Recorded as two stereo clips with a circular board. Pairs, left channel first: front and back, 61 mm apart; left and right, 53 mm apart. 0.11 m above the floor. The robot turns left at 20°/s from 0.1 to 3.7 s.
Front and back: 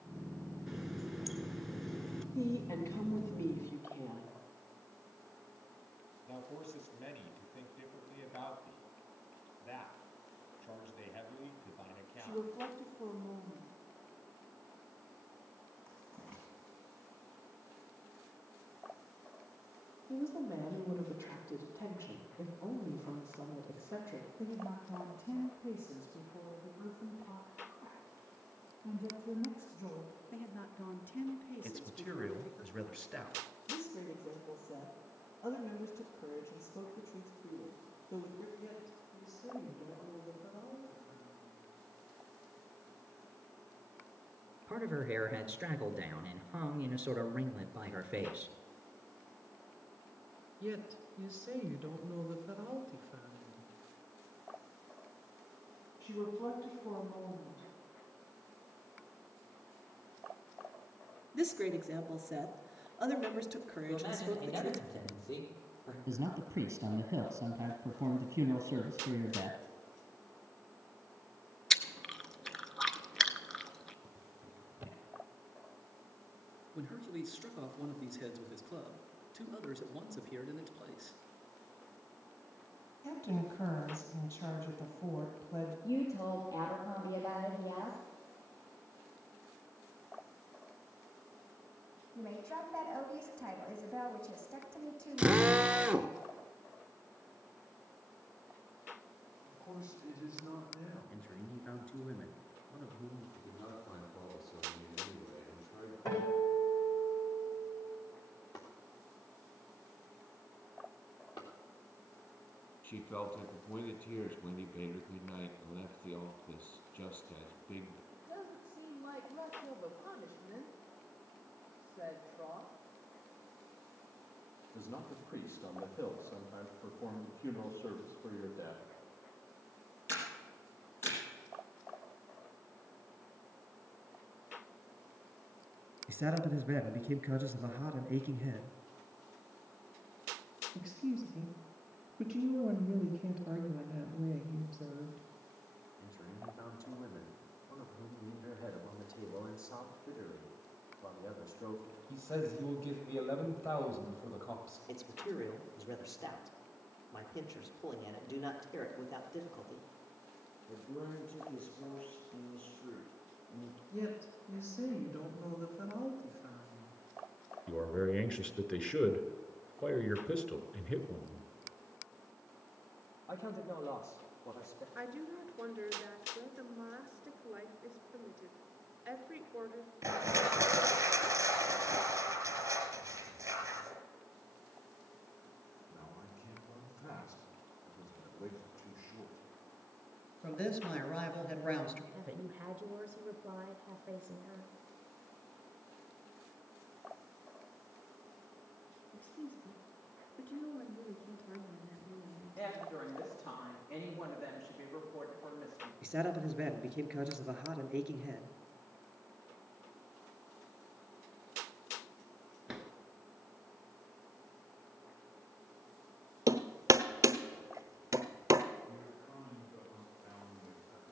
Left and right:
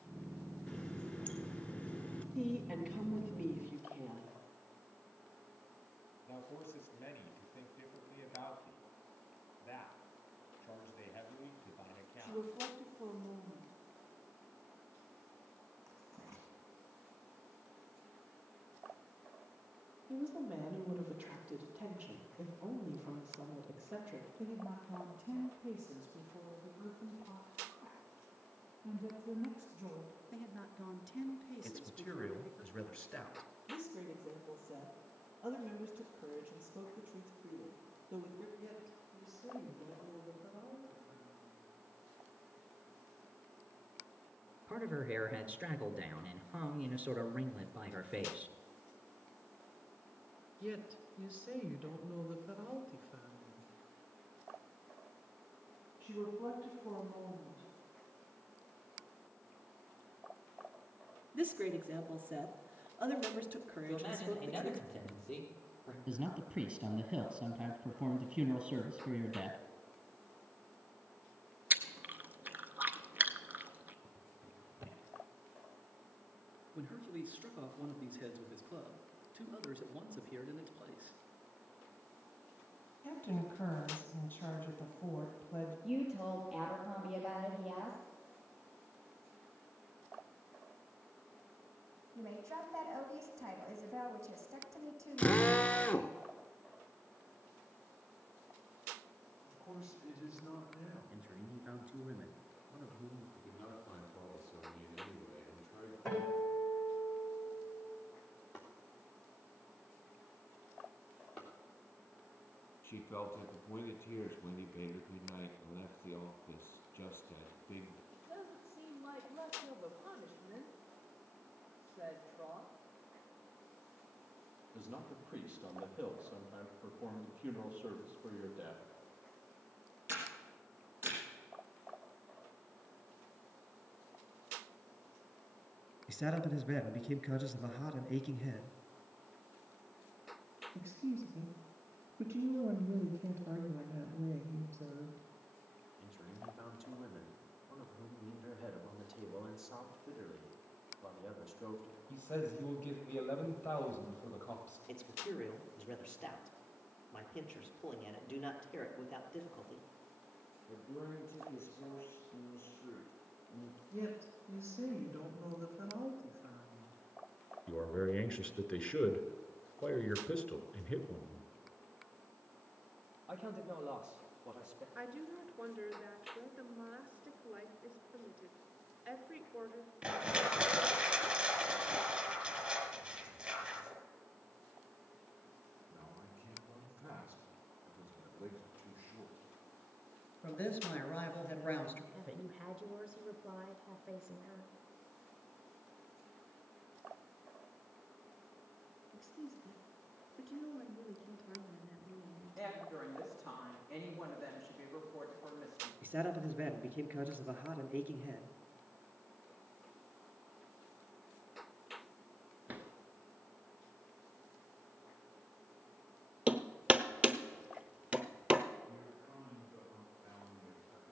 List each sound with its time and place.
0.7 s a running tap: 110° left, 0.9 m; by 2.2 s 80° left, 0.9 m
2.4 s a woman speaking: 5° right, 3 m; by 4.4 s 35° right, 3 m
6.3 s a man speaking: 50° left, 2 m
12.2 s a woman speaking: 45° right, 2.5 m
15.9 s writing: 70° right, 5 m
20.1 s a woman speaking: 30° right, 4 m
24.4 s a woman speaking: 25° right, 3 m
30.3 s a woman speaking: straight ahead, 1.4 m
31.6 s a man speaking: 45° left, 1.7 m
33.7 s a woman speaking: 30° right, 2.5 m
38.6 s a woman speaking: 5° right, 7 m
44.7 s a man speaking: 130° right, 1.3 m
50.6 s a woman speaking: 120° right, 1.7 m
56.0 s a woman speaking: 35° right, 8.5 m
61.3 s a woman speaking: 105° right, 1.6 m
63.9 s a man speaking: 15° left, 3.5 m
66.1 s a man speaking: 155° right, 2.5 m
71.7 s chewing: 75° right, 0.6 m
74.0 s a drawer: 120° right, 2.0 m
76.7 s a man speaking: 90° right, 1.7 m
83.0 s a woman speaking: 40° left, 3 m
85.8 s a woman speaking: 10° right, 2.5 m
92.2 s a woman speaking: 65° right, 4.5 m
95.2 s a drill: 125° left, 0.5 m
99.5 s a man speaking: 25° right, 5 m
101.1 s a man speaking: 50° right, 1.4 m
103.3 s a man speaking: 15° left, 3.5 m
106.0 s a guitar: 5° left, 8 m
108.5 s chopping: 20° left, 3.5 m
112.8 s a man speaking: 55° left, 2.5 m
118.1 s a woman speaking: 30° right, 3 m
124.7 s a man speaking: 30° right, 3 m
130.1 s a camera shutter: 50° right, 4 m
136.1 s a man speaking: 175° right, 1.2 m
140.8 s a woman speaking: 100° right, 1.7 m
146.0 s a man speaking: 5° right, 3 m
152.1 s a man speaking: 35° left, 3.5 m
154.9 s a man speaking: 20° left, 2.5 m
160.7 s a man speaking: 50° left, 3 m
163.9 s a woman speaking: 50° right, 5 m
167.7 s a man speaking: 50° left, 1.3 m
173.3 s a man speaking: 20° right, 2.5 m
174.9 s a woman speaking: 125° right, 1.3 m
180.0 s crushing: 150° right, 2.5 m
185.9 s a man speaking: 35° right, 4 m
190.4 s a man speaking: 45° left, 2 m
192.1 s a woman speaking: 150° right, 1.3 m
199.1 s a woman speaking: 10° left, 1.5 m
202.6 s a woman speaking: straight ahead, 5 m
206.0 s a man speaking: 110° right, 1.5 m
212.7 s a drawer: 100° right, 1.0 m
216.5 s hammering: 155° right, 0.8 m
218.8 s a man speaking: 50° right, 7 m